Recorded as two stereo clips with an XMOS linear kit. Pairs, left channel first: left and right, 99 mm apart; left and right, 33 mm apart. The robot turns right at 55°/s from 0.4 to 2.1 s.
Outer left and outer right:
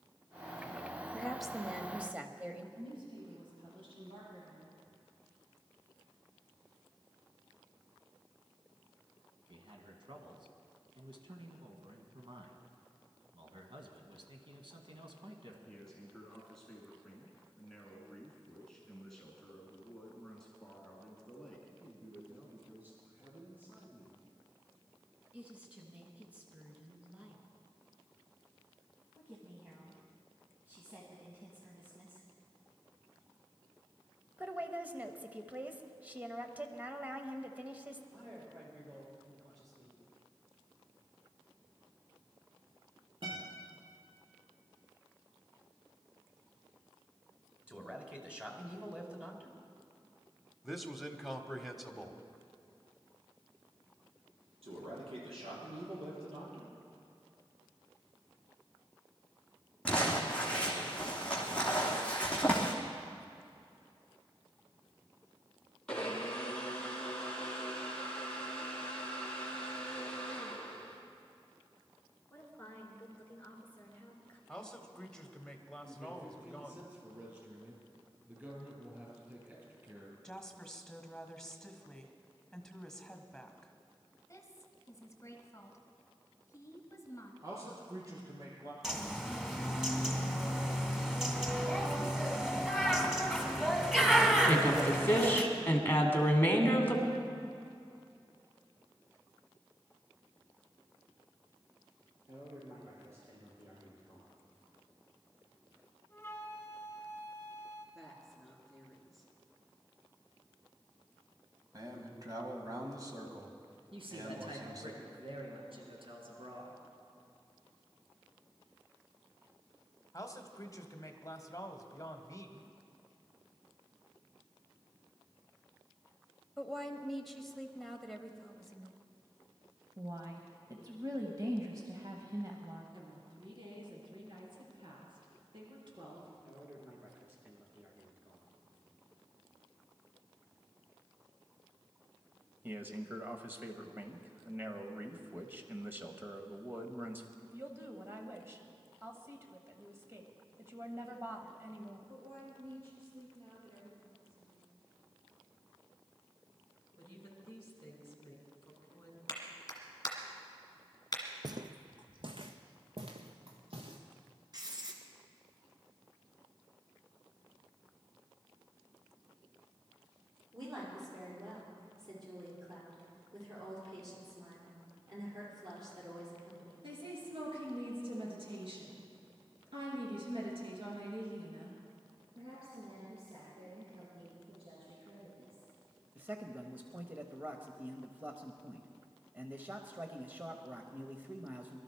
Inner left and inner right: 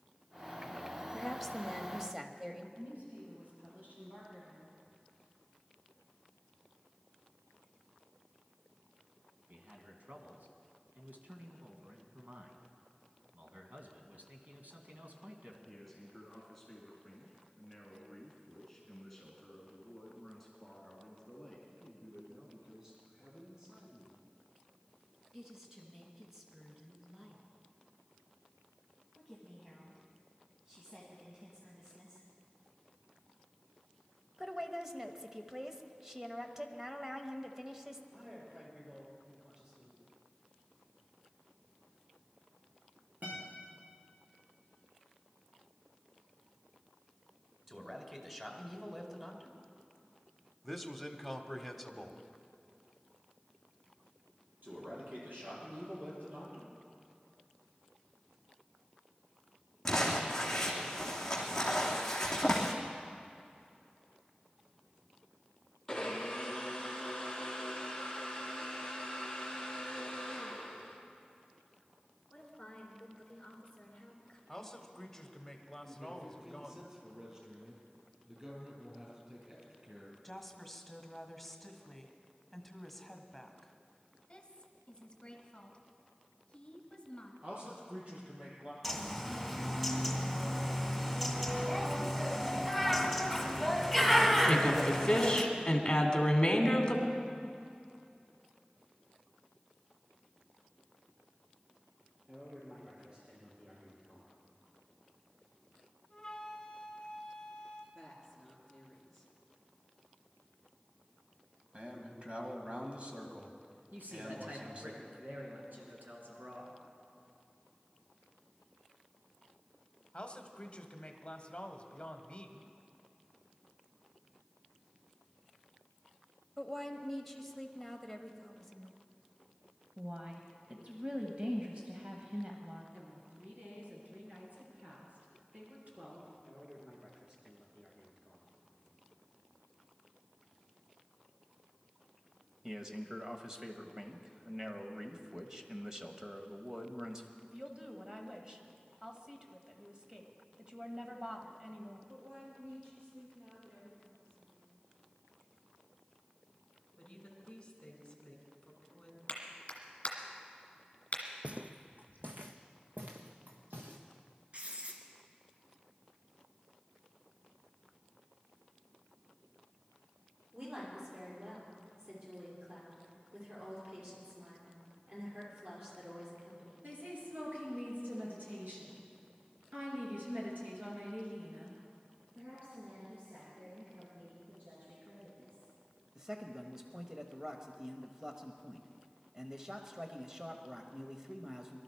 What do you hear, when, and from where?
1.1 s a woman speaking: 5° left (ahead or behind), 1.2 m; by 2.6 s 15° right (ahead or behind), 1.2 m
2.8 s a woman speaking: 60° right (ahead or behind), 6 m
9.5 s a man speaking: 60° right (ahead or behind), 1.8 m
15.7 s a man speaking: 5° left (ahead or behind), 2.5 m
21.7 s a man speaking: 20° right (ahead or behind), 3.5 m
25.3 s a woman speaking: 15° right (ahead or behind), 3 m
29.2 s a woman speaking: 20° right (ahead or behind), 2 m
34.4 s a woman speaking: 15° right (ahead or behind), 1.0 m
38.1 s a man speaking: 35° right (ahead or behind), 5.5 m
43.2 s a guitar: 65° right (ahead or behind), 6.5 m
47.7 s a man speaking: 10° right (ahead or behind), 1.9 m
50.6 s a man speaking: centre (ahead or behind), 1.2 m
54.6 s a man speaking: 80° right, 6.5 m
59.9 s crumpling: 10° left (ahead or behind), 2.5 m
65.9 s a blender: 10° left (ahead or behind), 3 m
72.3 s a woman speaking: 20° left (ahead or behind), 4 m
74.5 s a man speaking: 10° left (ahead or behind), 1.3 m
75.8 s a man speaking: 25° right (ahead or behind), 5.5 m
80.2 s a woman speaking: 10° left (ahead or behind), 1.5 m
84.3 s a woman speaking: 35° left (ahead or behind), 1.5 m
87.4 s a man speaking: 35° right (ahead or behind), 6.5 m
88.8 s a bird: centre (ahead or behind), 1.6 m
94.4 s a woman speaking: 20° left (ahead or behind), 2 m
102.3 s a man speaking: 30° right (ahead or behind), 5.5 m
106.1 s a flute: 20° left (ahead or behind), 1.6 m
108.0 s a woman speaking: centre (ahead or behind), 4 m
111.7 s a man speaking: 40° right (ahead or behind), 2 m
113.9 s a man speaking: 70° right (ahead or behind), 3 m
120.1 s a man speaking: 35° left (ahead or behind), 1.1 m
126.6 s a woman speaking: centre (ahead or behind), 1.2 m
130.0 s a woman speaking: 40° right (ahead or behind), 1.2 m
132.9 s a woman speaking: 55° right (ahead or behind), 4.5 m
136.4 s a man speaking: 25° right (ahead or behind), 4 m
142.6 s a man speaking: 20° right (ahead or behind), 1.1 m
147.4 s a woman speaking: 25° right (ahead or behind), 1.5 m
152.1 s a woman speaking: 65° right (ahead or behind), 5.5 m
157.0 s a woman speaking: 25° left (ahead or behind), 3 m
159.3 s a clap: 40° left (ahead or behind), 2.5 m
161.4 s footsteps: 45° right (ahead or behind), 0.7 m; by 164.0 s 70° right (ahead or behind), 2 m
164.5 s writing: 45° right (ahead or behind), 1.8 m
170.5 s a woman speaking: 45° right (ahead or behind), 6 m
176.8 s a woman speaking: 70° right (ahead or behind), 4 m
182.3 s a woman speaking: 65° right (ahead or behind), 4.5 m
186.2 s a man speaking: 20° right (ahead or behind), 0.9 m